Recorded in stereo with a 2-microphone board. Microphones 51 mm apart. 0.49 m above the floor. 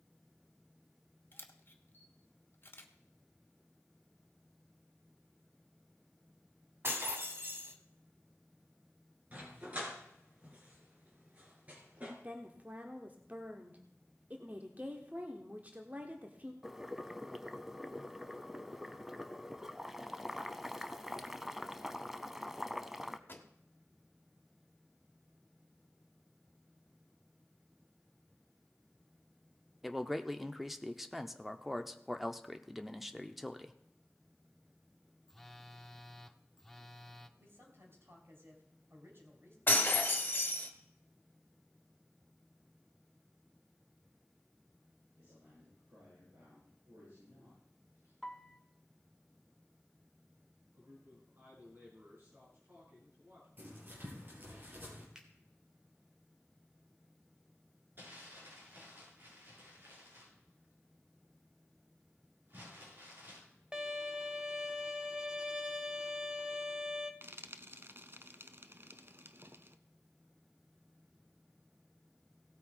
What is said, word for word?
Then the flannel was burned. It made a gay flame which delighted the feet. It will greatly increase the expense of our courts, or else greatly diminish their utility. We sometimes talk as if original reason. Is a man crying about, or is he not? A group of idle laborers stopped talking to watch.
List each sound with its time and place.
1.3 s a camera shutter: 45° left (ahead or behind), 1.1 m
6.8 s breaking glass: 50° right (ahead or behind), 1.3 m
9.3 s a dog barking: 30° right (ahead or behind), 3.5 m
12.2 s a woman speaking: 35° right (ahead or behind), 1.1 m
16.6 s boiling: 5° right (ahead or behind), 0.6 m
23.3 s a pop: 45° left (ahead or behind), 1.2 m
29.8 s a man speaking: 5° right (ahead or behind), 0.7 m
35.3 s a phone buzzing: 5° left (ahead or behind), 0.6 m
37.4 s a man speaking: 60° right (ahead or behind), 3 m
39.7 s breaking glass: 40° left (ahead or behind), 1.4 m
45.2 s a man speaking: 60° right (ahead or behind), 8 m
48.2 s a piano: 5° left (ahead or behind), 0.8 m
50.7 s a man speaking: 55° right (ahead or behind), 4 m
53.6 s writing: 40° right (ahead or behind), 4.5 m
55.1 s a finger snap: 15° right (ahead or behind), 1.9 m
58.0 s crumpling: 45° right (ahead or behind), 6 m
63.7 s a violin: 20° right (ahead or behind), 0.9 m
67.2 s frying: 50° right (ahead or behind), 0.6 m